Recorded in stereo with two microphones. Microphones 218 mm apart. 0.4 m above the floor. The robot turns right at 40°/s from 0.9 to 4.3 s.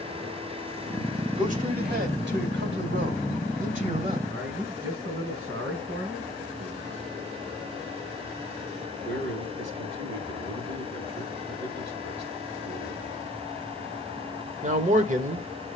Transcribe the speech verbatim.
Go straight ahead until you come to the road. Look to your left. Are you just a little sorry for me? Wherein is continued the wonderful adventure of the Fitness Quest. Now, Morgan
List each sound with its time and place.
1.4 s a man speaking: 140° right, 2.5 m; by 4.2 s 30° right, 2.5 m
4.3 s a man speaking: 75° right (ahead or behind), 4.5 m
9.1 s a man speaking: 55° right (ahead or behind), 6 m
14.6 s a man speaking: 35° right (ahead or behind), 1.2 m